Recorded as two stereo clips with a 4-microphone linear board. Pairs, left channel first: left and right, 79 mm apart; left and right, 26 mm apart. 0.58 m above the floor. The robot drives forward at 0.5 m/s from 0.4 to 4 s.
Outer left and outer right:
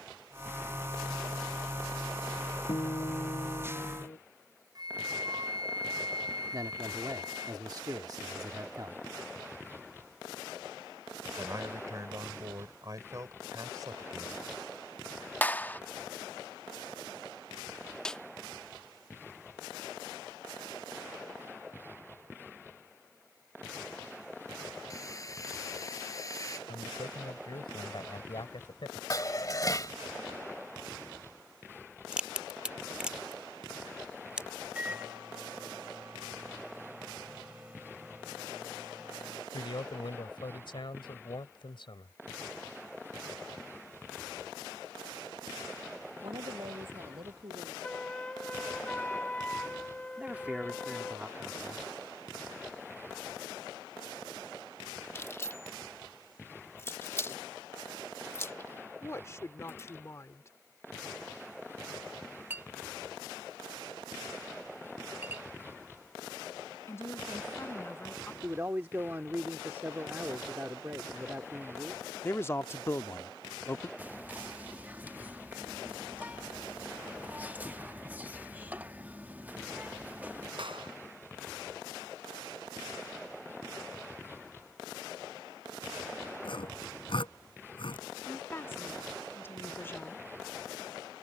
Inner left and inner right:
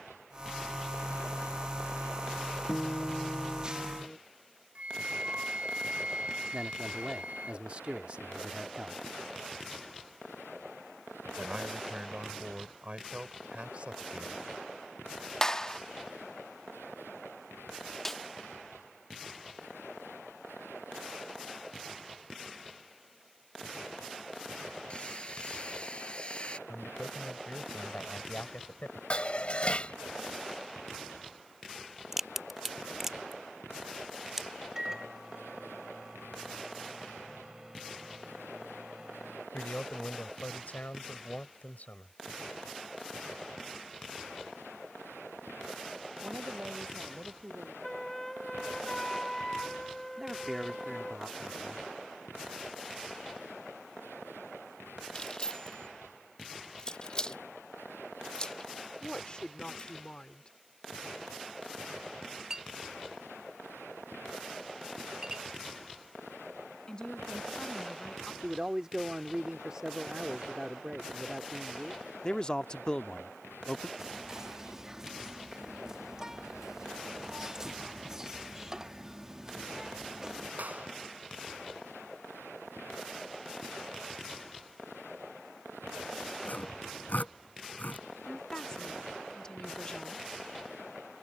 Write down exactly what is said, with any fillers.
Then it went away, as mysteriously as it had come. When I returned on board, I felt half suffocated. I'm taking a briefing by Antiochus Epiphanes. Through the open window floated sounds of warmth and summer. One of the ladies had a little too little. Never fear, returned to hot water. What should not be mind? And you have been funny right up. He would always go on reading for several hours without a break and without being rude. They resolved to build one. Open.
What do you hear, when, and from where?
2.7 s a guitar: 60° left (ahead or behind); by 4.2 s 65° left (ahead or behind)
4.8 s a flute: 55° right (ahead or behind)
6.5 s a man speaking: 45° right (ahead or behind)
11.4 s a man speaking: 50° right (ahead or behind)
15.4 s a clap: 25° left (ahead or behind)
18.1 s a snare drum: 10° left (ahead or behind)
24.9 s hammering: 40° left (ahead or behind)
26.7 s a man speaking: 70° left (ahead or behind)
29.1 s dishes clattering: 45° left (ahead or behind)
32.1 s a crack: 10° right (ahead or behind)
34.8 s a microwave: 20° right (ahead or behind)
39.5 s a man speaking: 75° left (ahead or behind)
46.2 s a woman speaking: 85° right
47.8 s a flute: 10° left (ahead or behind)
50.2 s a man speaking: 15° right (ahead or behind)
55.1 s keys jangling: 30° left (ahead or behind)
59.0 s a woman speaking: 35° left (ahead or behind)
62.5 s a clink: 20° right (ahead or behind)
66.9 s a woman speaking: 30° left (ahead or behind)
68.4 s a man speaking: 25° right (ahead or behind)
72.2 s a man speaking: 30° left (ahead or behind)
74.0 s whispering: 20° right (ahead or behind)
80.6 s a clap: 80° right
86.4 s sawing: 85° left
88.3 s a woman speaking: 25° left (ahead or behind)